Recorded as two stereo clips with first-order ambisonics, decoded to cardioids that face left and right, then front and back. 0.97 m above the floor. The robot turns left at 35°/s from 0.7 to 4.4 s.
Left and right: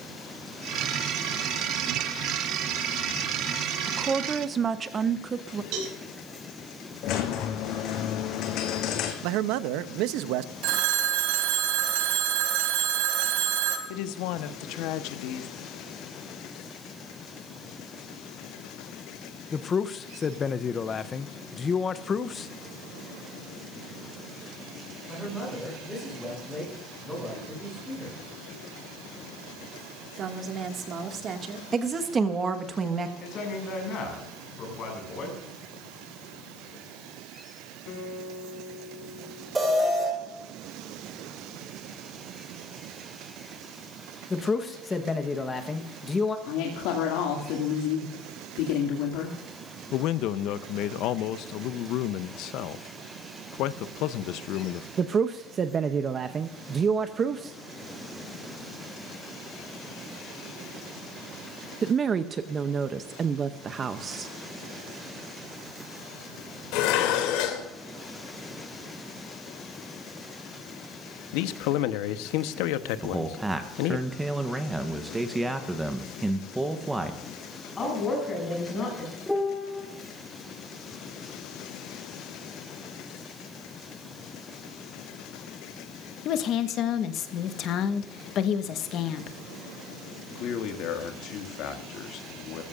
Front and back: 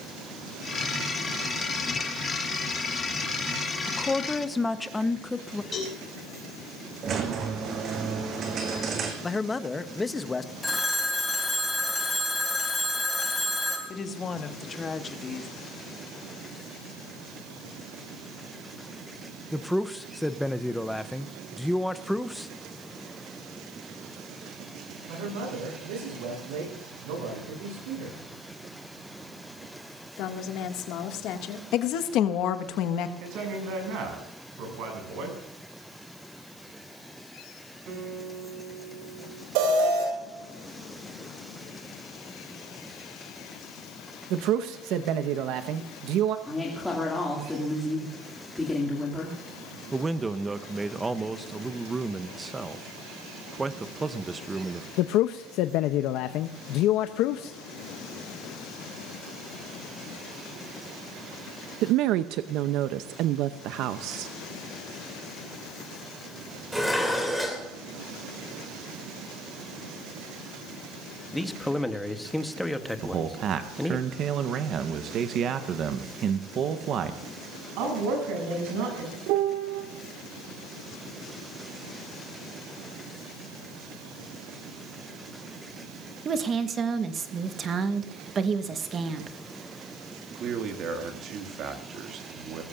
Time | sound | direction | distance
3.9 | a woman speaking | 50° right | 0.6 m
5.7 | a cowbell | 75° right | 5 m
7.0 | a squeak | 120° left | 2 m
9.2 | a man speaking | 75° right | 0.7 m
10.6 | a phone ringing | 80° right | 3.5 m
13.9 | a woman speaking | 70° left | 1.1 m
19.5 | a man speaking | 85° left | 0.5 m
25.1 | a man speaking | straight behind | 9.5 m
30.2 | a woman speaking | 35° right | 2 m
31.7 | a woman speaking | 25° right | 1.3 m
33.2 | a man speaking | 145° left | 6.5 m
37.9 | a guitar | 125° left | 6.5 m
39.5 | an alarm | 170° right | 6.5 m
44.3 | a man speaking | 160° left | 1.1 m
46.5 | a woman speaking | 80° left | 2 m
49.9 | a man speaking | 105° left | 0.7 m
55.0 | a man speaking | 25° right | 0.6 m
61.8 | a woman speaking | 155° right | 0.6 m
66.7 | dishes clattering | 95° left | 3 m
71.3 | a man speaking | 85° left | 1.0 m
73.0 | a man speaking | 170° right | 0.8 m
77.8 | a woman speaking | 160° left | 7.5 m
79.3 | a piano | 175° left | 3 m
86.2 | a woman speaking | 120° left | 1.1 m
90.3 | a man speaking | 130° left | 1.9 m